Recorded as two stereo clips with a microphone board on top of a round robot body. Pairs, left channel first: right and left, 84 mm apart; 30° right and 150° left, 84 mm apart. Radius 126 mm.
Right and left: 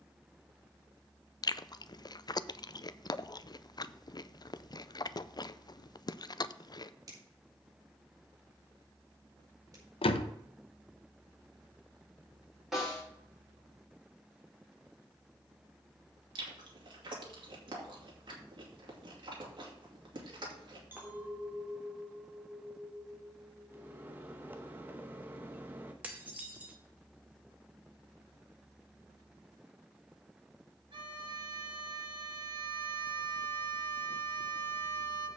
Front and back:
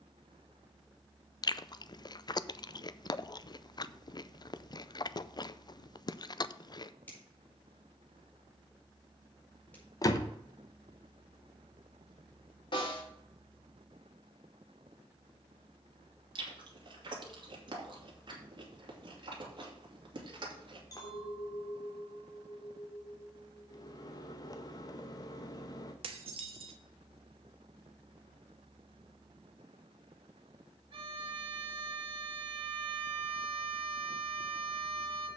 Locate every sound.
1.4 s chewing: 60° right, 0.6 m
7.1 s a finger snap: 40° left, 6 m
10.0 s a door slam: 80° right, 1.0 m
12.7 s a snare drum: 5° left, 4.5 m
16.4 s chewing: 120° left, 3 m
20.9 s a clink: 20° left, 3 m
23.7 s a microwave: 20° left, 0.8 m
26.0 s dishes clattering: 165° left, 0.7 m
30.9 s a violin: 125° left, 1.8 m